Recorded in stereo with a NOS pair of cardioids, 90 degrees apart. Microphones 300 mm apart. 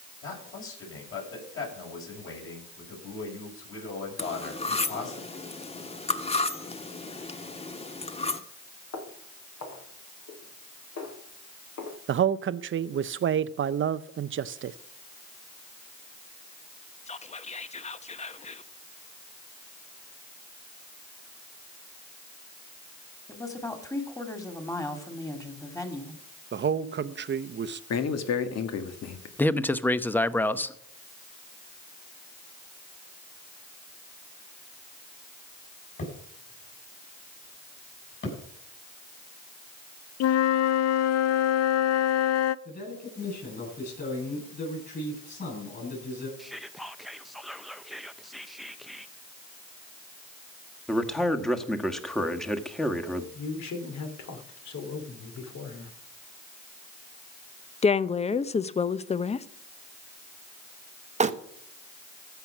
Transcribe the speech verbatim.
not questioning, but that Etna was in waiting with Abu Ayyub's widow and daughter in the closet. The whole country was swayed by love and justice. It was about three quarters of a mile from the edge of the venue. The whole country was... Randy was very angry with me. The hypnotist raised his eyebrows. The delicate mission of bestowing the retrieved sum on the desert... The retired dressmaker's courage had carried her. You shouldn't have talked so openly before her. Danglars, as well as the rest?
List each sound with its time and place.
0.2 s a man speaking: 45° left, 6.5 m
4.2 s cutlery clinking: 20° left, 1.2 m
8.9 s footsteps: 65° left, 4.5 m
12.1 s a man speaking: 45° right, 0.5 m
17.1 s whispering: 25° left, 1.0 m
23.3 s a woman speaking: 10° left, 2.5 m
26.5 s a man speaking: 40° right, 0.8 m
27.9 s a man speaking: 60° left, 1.7 m
29.4 s a man speaking: 5° left, 0.8 m
36.0 s hammering: 40° left, 7.5 m
40.2 s a flute: 60° left, 0.5 m
42.6 s a man speaking: 35° left, 8 m
46.4 s whispering: straight ahead, 0.5 m
50.9 s a man speaking: straight ahead, 1.5 m
53.3 s a man speaking: 65° left, 2.5 m
57.8 s a woman speaking: 20° left, 0.6 m
61.2 s crumpling: 25° right, 0.9 m